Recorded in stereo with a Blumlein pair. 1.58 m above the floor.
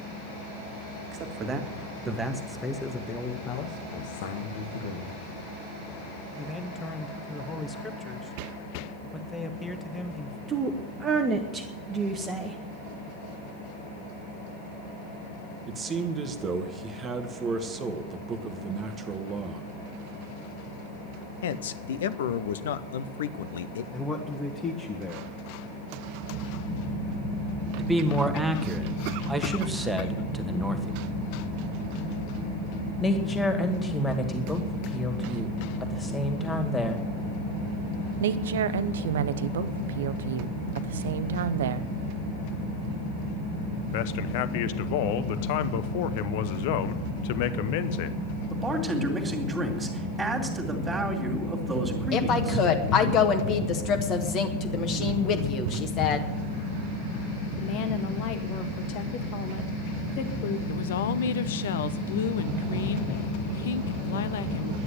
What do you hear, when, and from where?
1.1 s a man speaking: 30° right, 1.7 m; by 5.2 s 70° left, 1.9 m
6.4 s a man speaking: 10° left, 1.2 m
10.5 s a woman speaking: 20° right, 1.0 m
15.7 s a man speaking: 25° right, 1.1 m
21.4 s a man speaking: 60° left, 0.7 m
23.9 s a man speaking: 15° left, 1.4 m
27.8 s a man speaking: 5° right, 1.5 m
33.0 s a woman speaking: 10° left, 2 m
38.2 s a woman speaking: 60° right, 0.7 m
43.9 s a man speaking: 50° left, 0.9 m
48.5 s a man speaking: 15° right, 2.5 m
52.1 s a woman speaking: 35° left, 1.3 m
57.6 s a woman speaking: 40° left, 1.7 m
60.7 s a woman speaking: 60° left, 0.7 m